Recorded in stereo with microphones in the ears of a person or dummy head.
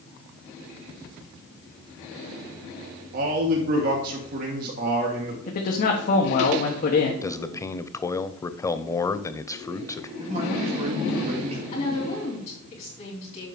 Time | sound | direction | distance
3.1 | a man speaking | 50° right (ahead or behind) | 1.5 m
5.5 | a man speaking | 55° left (ahead or behind) | 1.3 m
7.2 | a man speaking | 15° left (ahead or behind) | 0.6 m
10.2 | a man speaking | 35° right (ahead or behind) | 4 m
11.7 | a woman speaking | 40° left (ahead or behind) | 4.5 m